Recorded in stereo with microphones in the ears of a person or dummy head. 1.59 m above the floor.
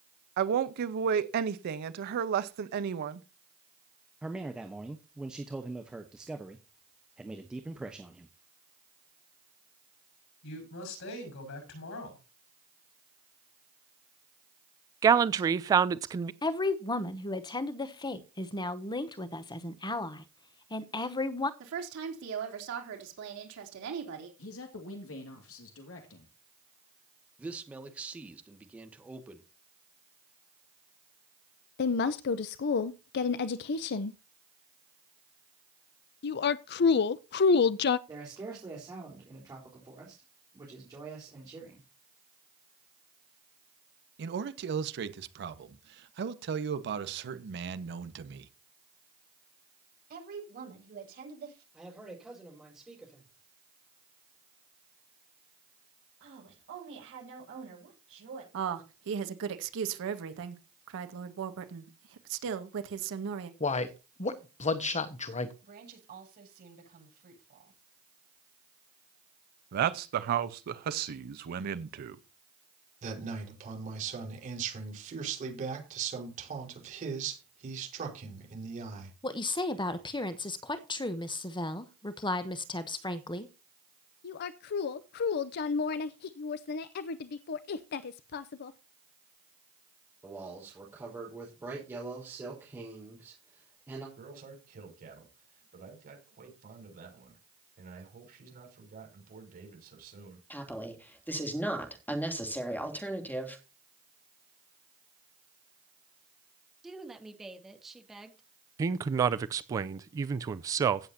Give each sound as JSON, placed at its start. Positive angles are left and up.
{"t": 0.4, "sound": "a woman speaking", "side_deg": -60, "distance_m": 1.1}
{"t": 4.2, "sound": "a man speaking", "side_deg": -5, "distance_m": 1.1}
{"t": 10.4, "sound": "a man speaking", "side_deg": 70, "distance_m": 6.0}
{"t": 15.0, "sound": "a woman speaking", "side_deg": -25, "distance_m": 0.6}
{"t": 16.4, "sound": "a woman speaking", "side_deg": 20, "distance_m": 1.0}
{"t": 21.6, "sound": "a woman speaking", "side_deg": -75, "distance_m": 3.5}
{"t": 24.4, "sound": "a man speaking", "side_deg": 80, "distance_m": 2.5}
{"t": 27.4, "sound": "a man speaking", "side_deg": -10, "distance_m": 2.0}
{"t": 31.8, "sound": "a woman speaking", "side_deg": 45, "distance_m": 0.6}
{"t": 36.2, "sound": "a woman speaking", "side_deg": 55, "distance_m": 0.6}
{"t": 38.1, "sound": "a man speaking", "side_deg": -20, "distance_m": 4.0}
{"t": 44.2, "sound": "a man speaking", "side_deg": -60, "distance_m": 1.4}
{"t": 50.1, "sound": "a woman speaking", "side_deg": -50, "distance_m": 7.5}
{"t": 51.7, "sound": "a man speaking", "side_deg": -5, "distance_m": 5.0}
{"t": 56.2, "sound": "a woman speaking", "side_deg": -70, "distance_m": 8.0}
{"t": 58.5, "sound": "a woman speaking", "side_deg": -80, "distance_m": 1.8}
{"t": 63.6, "sound": "a man speaking", "side_deg": 35, "distance_m": 1.3}
{"t": 65.6, "sound": "a woman speaking", "side_deg": -50, "distance_m": 8.0}
{"t": 69.7, "sound": "a man speaking", "side_deg": -60, "distance_m": 1.1}
{"t": 73.0, "sound": "a man speaking", "side_deg": -40, "distance_m": 5.0}
{"t": 79.2, "sound": "a woman speaking", "side_deg": 25, "distance_m": 1.0}
{"t": 84.2, "sound": "a woman speaking", "side_deg": 45, "distance_m": 0.6}
{"t": 90.2, "sound": "a man speaking", "side_deg": -15, "distance_m": 5.0}
{"t": 94.2, "sound": "a man speaking", "side_deg": -50, "distance_m": 7.0}
{"t": 100.5, "sound": "a woman speaking", "side_deg": 10, "distance_m": 3.0}
{"t": 106.8, "sound": "a woman speaking", "side_deg": -5, "distance_m": 2.5}
{"t": 108.8, "sound": "a man speaking", "side_deg": -20, "distance_m": 0.6}